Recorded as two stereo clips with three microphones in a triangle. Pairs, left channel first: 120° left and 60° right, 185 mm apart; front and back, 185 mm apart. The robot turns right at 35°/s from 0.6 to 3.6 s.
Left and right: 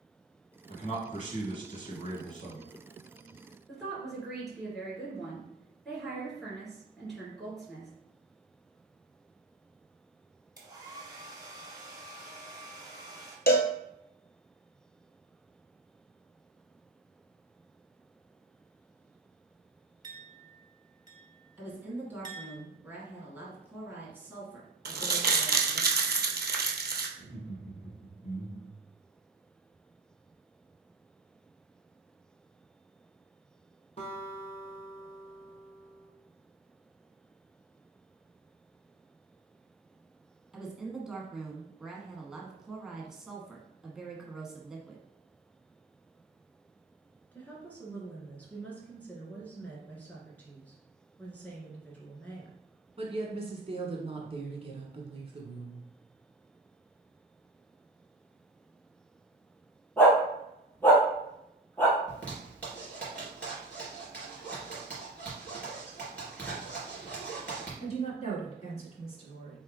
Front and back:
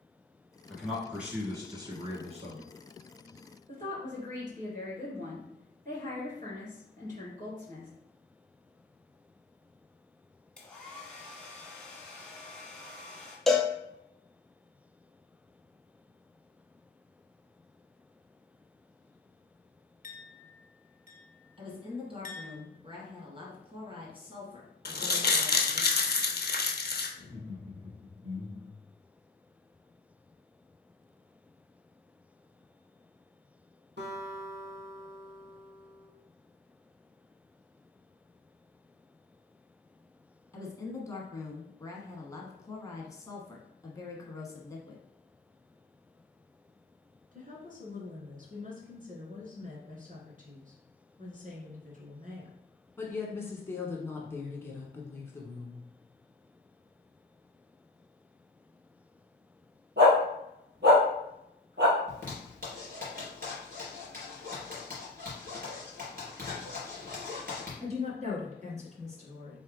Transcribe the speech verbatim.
I cannot pursue this disagreeable subject. The thought was agreed to be a very good one. They hired a furnace and turned goldsmith. I was in the dark room where I had a lot of chloride sulfur. I was in the dark room where I had a lot of chloride sulfur, a very corrosive liquid. To help us a little in this, we must consider what is meant by Socrates when saying individual man. But yet Missus Dale did not dare to get up and leave the room. I do not doubt it, answered Mister Lorry.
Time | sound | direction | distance
0.7 | a man speaking | 80° left | 1.8 m
3.7 | a woman speaking | 150° right | 2.5 m
10.6 | a hair dryer | 75° right | 1.2 m
13.5 | a cowbell | 90° left | 0.6 m
20.0 | a clink | straight ahead | 1.3 m
21.6 | a woman speaking | 135° right | 1.9 m
24.9 | crumpling | 30° right | 0.9 m
27.2 | laughter | 135° right | 2.5 m
34.0 | a guitar | 175° left | 2.0 m
40.5 | a woman speaking | 20° left | 1.0 m
47.3 | a woman speaking | 160° right | 1.5 m
53.0 | a woman speaking | 65° right | 1.3 m
60.0 | a dog barking | 160° right | 1.9 m
62.1 | a zipper | 160° right | 2.5 m
67.8 | a woman speaking | 155° left | 1.9 m